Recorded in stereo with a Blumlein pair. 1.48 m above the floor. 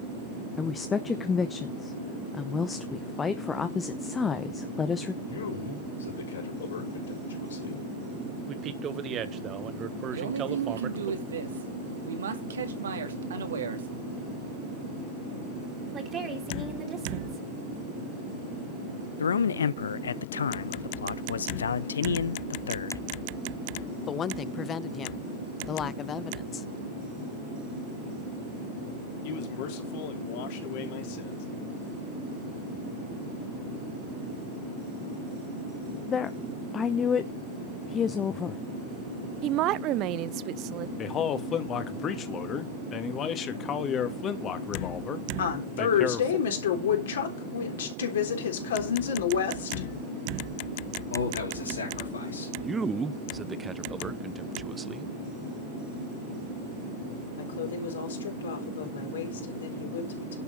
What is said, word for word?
I respect your convictions, and whilst we fight for opposite sides, let us re- said the caterpillar contemptuously. We peeked over the edge, though, and heard Pershing tell the farmer to do is this. We must catch Myers unawares. Like fairies singing in the distance. The Roman emperor at the time of the plot was Valentinian the Third. But one thing prevented him, the lack of evidence. He was merciful and washed away my sins. There, I knew it. He is over. He might remain in Switzerland. A hollow flintlock breech-loader, an Elisha Collier flintlock revolver. On Thursday, Mister Woodchuck went to visit his cousins in the West. Oh, that was a sacrifice. You, said the caterpillar contemptuously. My clothing was all stripped off above my waist, and then he whipped me to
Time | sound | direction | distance
0.6 | a woman speaking | 20° left | 0.9 m
5.2 | a man speaking | 65° left | 4.5 m
8.5 | a man speaking | 30° right | 1.4 m
10.1 | a man speaking | 65° right | 2.5 m
15.9 | a woman speaking | 25° right | 2.5 m
19.2 | a man speaking | 65° left | 0.7 m
24.1 | a woman speaking | 25° left | 0.5 m
29.2 | a man speaking | 45° left | 3 m
36.1 | a woman speaking | 25° left | 0.7 m
39.4 | a woman speaking | 35° right | 0.6 m
41.0 | a man speaking | 30° left | 1.9 m
45.4 | a woman speaking | 60° left | 3.5 m
51.1 | a man speaking | 70° left | 4 m
52.6 | a man speaking | 15° right | 0.9 m
57.4 | a woman speaking | 65° left | 4.5 m